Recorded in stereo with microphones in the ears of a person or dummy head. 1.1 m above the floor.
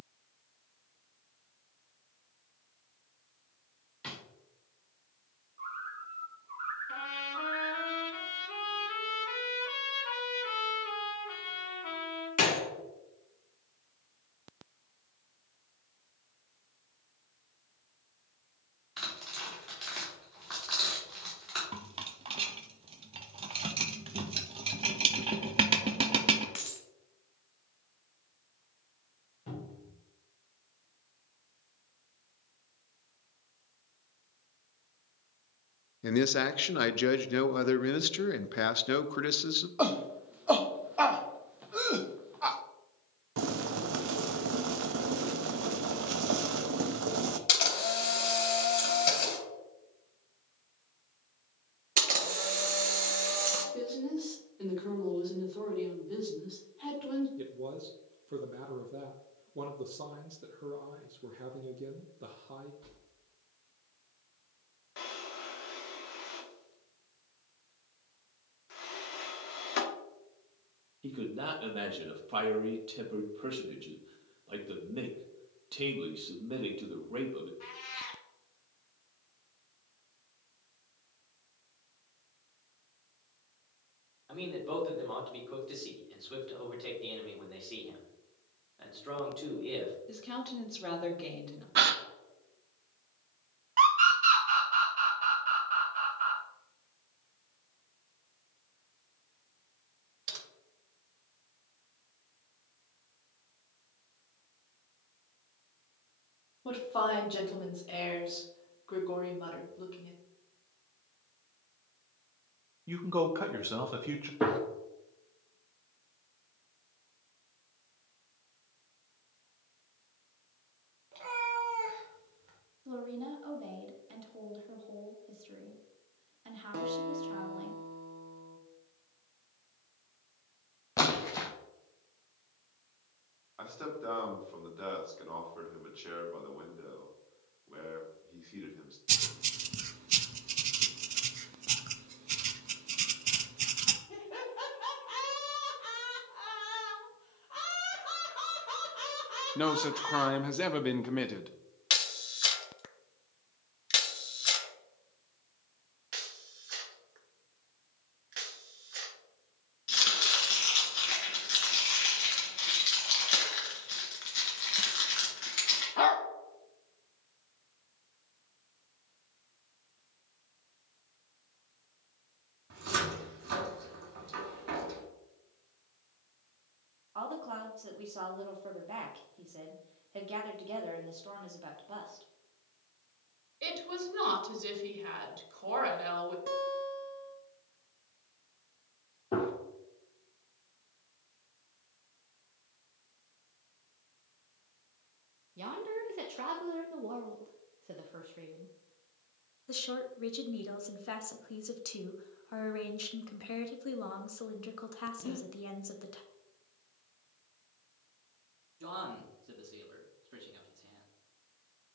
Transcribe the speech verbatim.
In this action, I judge no other minister and pass no criticism. Oh, oh, ah, uh, ah. Business, and the colonel was an authority on business, had twins. It was, for the matter of that, one of the signs that her eyes were having again the high... He could not imagine a fiery, tempered personage like the mink, tamely submitting to the rape of it. I mean that both of them ought to be quick to see and swift to overtake the enemy when they see him. And strong, too, if... His countenance rather gained an... What fine gentleman's airs, Grigori muttered, looking at... You can go cut yourself a future... Florina obeyed and told her whole history, and how she was traveling. I stepped down from the desk and offered him a chair by the window, where he seated himself. No such crime has ever been committed. All the clouds that we saw a little further back, he said, have gathered together and the storm is about to bust. It was not as if he had Coronel with... Yonder is a traveler in the world, said the first raven. The short, rigid needles and fascicles of two are arranged in comparatively long cylindrical tassels at the ends of the... T John, said the sailor, stretching out his hand.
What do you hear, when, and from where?
4.0 s a drawer: 10° left (ahead or behind), 2 m
5.6 s a bird: 35° right (ahead or behind), 0.9 m
6.9 s a trumpet: 45° left (ahead or behind), 2.5 m
12.4 s a gunshot: 50° left (ahead or behind), 1.9 m
19.0 s tearing paper: 5° left (ahead or behind), 3.5 m
21.7 s a rattle: 35° right (ahead or behind), 0.6 m
26.6 s a dropped coin: 35° left (ahead or behind), 0.9 m
29.5 s a cupboard door: 40° left (ahead or behind), 3.5 m
36.0 s a man speaking: 55° left (ahead or behind), 0.6 m
39.8 s a shout: 5° right (ahead or behind), 1.1 m
43.4 s boiling: 65° right (ahead or behind), 0.7 m
47.5 s a camera shutter: 55° left (ahead or behind), 3 m
52.0 s a camera shutter: 40° right (ahead or behind), 1.0 m
53.7 s a woman speaking: 5° left (ahead or behind), 4 m
57.4 s a man speaking: 45° right (ahead or behind), 0.7 m
62.8 s a whoosh: 25° right (ahead or behind), 1.0 m
65.0 s a drawer: 65° left (ahead or behind), 1.1 m
71.0 s a man speaking: 30° right (ahead or behind), 1.4 m
77.6 s a cat meowing: 50° left (ahead or behind), 3 m
84.3 s a man speaking: 5° left (ahead or behind), 3.5 m
90.1 s a woman speaking: 5° left (ahead or behind), 1.9 m
91.8 s a gasp: 55° right (ahead or behind), 0.5 m
93.8 s a scream: 40° right (ahead or behind), 0.6 m
100.3 s typing on a keyboard: 65° right (ahead or behind), 1.9 m
106.7 s a woman speaking: 30° left (ahead or behind), 2.5 m
112.9 s a man speaking: 15° right (ahead or behind), 0.8 m
114.4 s a gunshot: 10° right (ahead or behind), 1.5 m
121.1 s a cat meowing: 35° right (ahead or behind), 1.1 m
122.8 s a woman speaking: 35° right (ahead or behind), 2.5 m
126.7 s a guitar: 55° right (ahead or behind), 1.0 m
131.0 s a splash: 20° left (ahead or behind), 1.3 m
133.6 s a man speaking: 5° right (ahead or behind), 3 m
139.1 s writing: 45° right (ahead or behind), 0.6 m
144.1 s laughter: 35° left (ahead or behind), 4 m
149.6 s a man speaking: 10° left (ahead or behind), 0.5 m
151.9 s a camera shutter: 25° left (ahead or behind), 1.2 m
156.1 s a camera shutter: 45° right (ahead or behind), 1.0 m
159.9 s chopping: 65° left (ahead or behind), 2.5 m
166.0 s a dog barking: 45° left (ahead or behind), 0.9 m
172.7 s a cupboard door: 55° right (ahead or behind), 1.4 m
177.2 s a woman speaking: 30° right (ahead or behind), 1.7 m
183.6 s a woman speaking: 60° right (ahead or behind), 2 m
186.5 s a guitar: 50° right (ahead or behind), 1.3 m
189.3 s a gunshot: 30° left (ahead or behind), 2.5 m
195.6 s a woman speaking: 40° right (ahead or behind), 0.7 m
199.7 s a woman speaking: 80° left, 1.4 m
205.2 s breathing: 50° left (ahead or behind), 2.0 m
208.8 s a man speaking: 65° right (ahead or behind), 1.4 m